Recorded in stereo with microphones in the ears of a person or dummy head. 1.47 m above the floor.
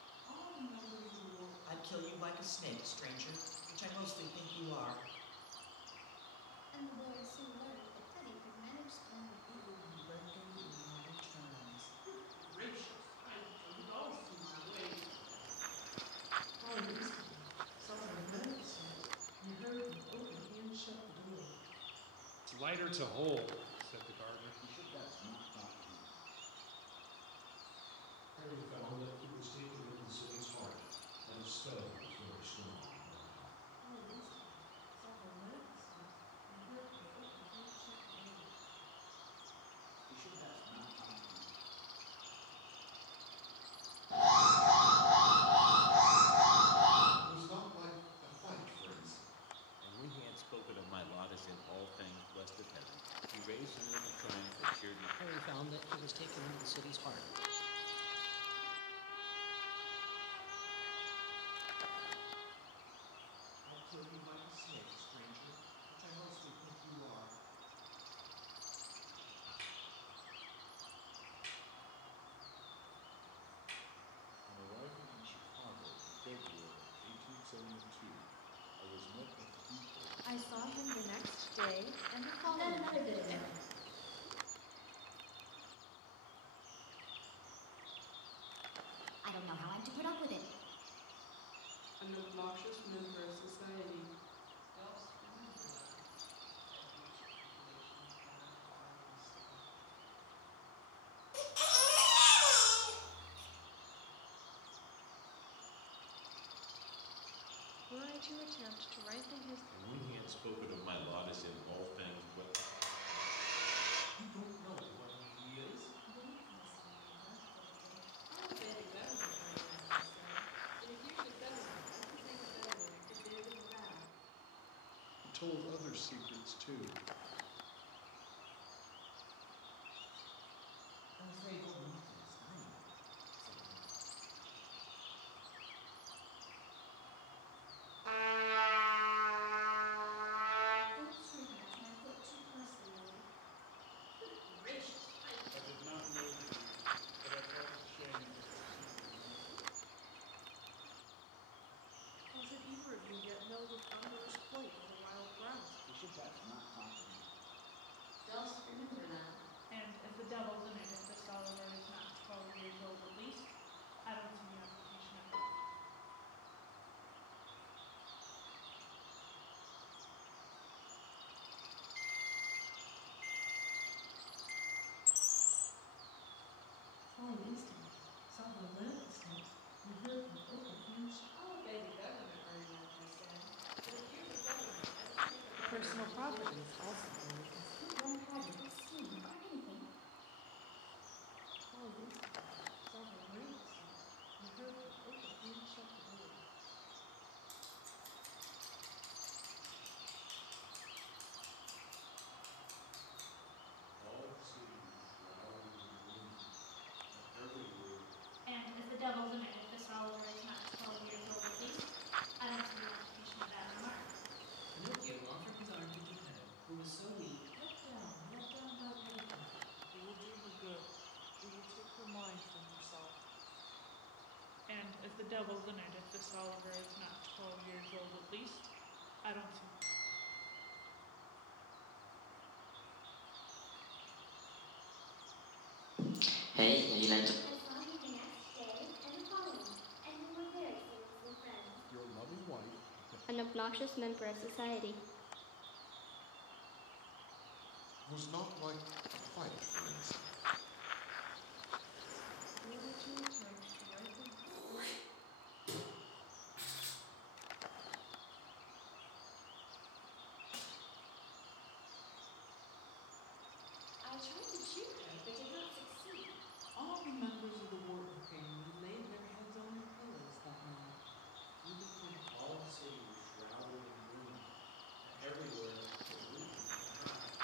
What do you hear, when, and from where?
0.2 s a woman speaking: 50° right (ahead or behind), 3 m; by 1.6 s 15° right (ahead or behind), 2.5 m
1.7 s a man speaking: 75° left (ahead or behind), 1.4 m
6.7 s a woman speaking: 70° left (ahead or behind), 1.5 m
9.5 s a woman speaking: 20° left (ahead or behind), 1.5 m
12.1 s a woman speaking: 45° right (ahead or behind), 2 m
16.6 s a woman speaking: 70° right (ahead or behind), 2 m
22.5 s a man speaking: 40° right (ahead or behind), 0.5 m
24.6 s a man speaking: 15° left (ahead or behind), 1.0 m
28.4 s a man speaking: 50° right (ahead or behind), 2.0 m
33.8 s a woman speaking: 40° right (ahead or behind), 2.5 m
40.1 s a man speaking: 85° right, 2 m
44.1 s an alarm: 55° right (ahead or behind), 2.5 m
47.2 s a man speaking: 45° right (ahead or behind), 3 m
49.8 s a man speaking: 65° left (ahead or behind), 0.6 m
55.2 s a man speaking: 60° left (ahead or behind), 0.6 m
57.3 s a trumpet: 25° left (ahead or behind), 0.6 m
63.6 s a man speaking: 85° right, 0.7 m
69.5 s a crack: 35° right (ahead or behind), 1.9 m
74.5 s a man speaking: 35° right (ahead or behind), 0.7 m
80.2 s a woman speaking: 65° left (ahead or behind), 0.7 m
82.5 s a woman speaking: 50° right (ahead or behind), 2.5 m
89.2 s a woman speaking: 75° right (ahead or behind), 0.8 m
92.0 s a woman speaking: 75° left (ahead or behind), 1.5 m
94.7 s a woman speaking: 40° right (ahead or behind), 2.5 m
101.3 s a baby crying: 40° left (ahead or behind), 1.2 m
107.9 s a woman speaking: 5° right (ahead or behind), 0.6 m
109.7 s a man speaking: 80° right, 1.0 m
112.5 s a blender: 50° right (ahead or behind), 0.9 m
114.1 s a man speaking: 20° right (ahead or behind), 2.5 m
116.1 s a woman speaking: 75° right (ahead or behind), 1.9 m
118.3 s a woman speaking: 50° left (ahead or behind), 1.2 m
125.2 s a man speaking: 50° left (ahead or behind), 0.9 m
131.2 s a man speaking: 70° left (ahead or behind), 1.2 m
138.1 s a trumpet: 85° right, 0.8 m
140.9 s a woman speaking: 40° right (ahead or behind), 3 m
144.2 s a woman speaking: 45° right (ahead or behind), 3.5 m
145.5 s a man speaking: 35° right (ahead or behind), 1.1 m
152.3 s a woman speaking: 60° right (ahead or behind), 0.7 m
155.9 s a man speaking: 25° right (ahead or behind), 1.0 m
158.2 s a woman speaking: 50° right (ahead or behind), 3.5 m
159.7 s a woman speaking: 10° left (ahead or behind), 1.0 m
165.3 s a piano: 65° left (ahead or behind), 1.5 m
172.0 s a ringtone: 5° right (ahead or behind), 1.7 m
175.1 s a bird: 70° left (ahead or behind), 0.6 m
177.2 s a woman speaking: 65° left (ahead or behind), 1.5 m
181.3 s a woman speaking: 15° right (ahead or behind), 2.5 m
185.6 s a woman speaking: 10° right (ahead or behind), 0.7 m
187.8 s a woman speaking: 30° left (ahead or behind), 1.4 m
191.7 s a woman speaking: 5° right (ahead or behind), 1.1 m
197.5 s scissors: 70° right (ahead or behind), 1.3 m
204.0 s a man speaking: 85° right, 2.5 m
208.5 s a woman speaking: 80° right, 1.8 m
214.8 s a man speaking: 55° right (ahead or behind), 1.8 m
217.6 s a woman speaking: 55° right (ahead or behind), 1.7 m
219.9 s a woman speaking: 10° left (ahead or behind), 0.6 m
224.7 s a woman speaking: 40° right (ahead or behind), 0.7 m
229.8 s a bell: 30° right (ahead or behind), 0.8 m
236.0 s singing: 15° right (ahead or behind), 0.7 m
237.4 s a woman speaking: 50° right (ahead or behind), 4 m
241.9 s a man speaking: 25° left (ahead or behind), 0.6 m
243.3 s a woman speaking: 5° left (ahead or behind), 0.6 m
248.1 s a man speaking: 70° left (ahead or behind), 0.9 m
252.6 s a woman speaking: centre (ahead or behind), 1.1 m
254.5 s throat clearing: 60° right (ahead or behind), 1.9 m
256.6 s writing: 10° right (ahead or behind), 1.0 m
260.5 s a gunshot: 10° left (ahead or behind), 0.9 m
264.0 s a woman speaking: centre (ahead or behind), 1.6 m
266.8 s a woman speaking: 40° left (ahead or behind), 1.2 m
272.3 s a man speaking: 65° right (ahead or behind), 2.5 m